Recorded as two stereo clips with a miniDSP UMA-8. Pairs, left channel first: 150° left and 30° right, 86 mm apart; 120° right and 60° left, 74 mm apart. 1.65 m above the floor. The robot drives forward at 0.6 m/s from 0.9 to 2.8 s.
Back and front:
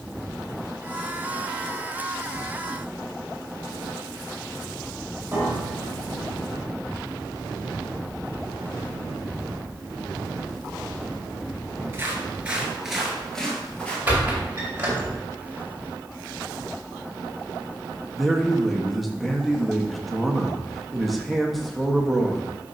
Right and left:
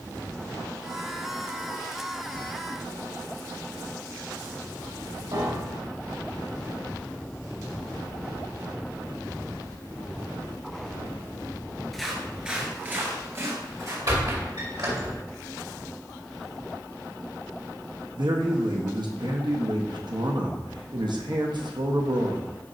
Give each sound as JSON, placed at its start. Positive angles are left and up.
{"t": 5.3, "sound": "a piano", "azimuth_deg": 40, "distance_m": 3.0}
{"t": 11.9, "sound": "footsteps", "azimuth_deg": -35, "distance_m": 1.7}
{"t": 14.1, "sound": "a squeak", "azimuth_deg": 35, "distance_m": 2.5}
{"t": 18.2, "sound": "a man speaking", "azimuth_deg": 60, "distance_m": 1.1}